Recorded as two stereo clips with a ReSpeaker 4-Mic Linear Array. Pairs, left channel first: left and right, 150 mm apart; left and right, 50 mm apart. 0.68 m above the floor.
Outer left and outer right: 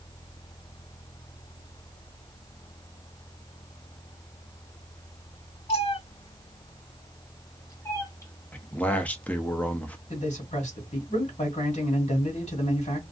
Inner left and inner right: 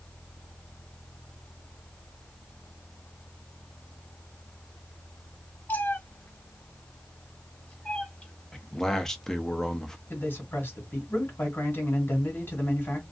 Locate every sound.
5.7 s a cat meowing: 40° left (ahead or behind), 0.7 m; by 8.3 s 20° left (ahead or behind), 1.2 m
8.5 s a man speaking: 10° left (ahead or behind), 0.5 m
10.1 s a man speaking: 50° left (ahead or behind), 1.8 m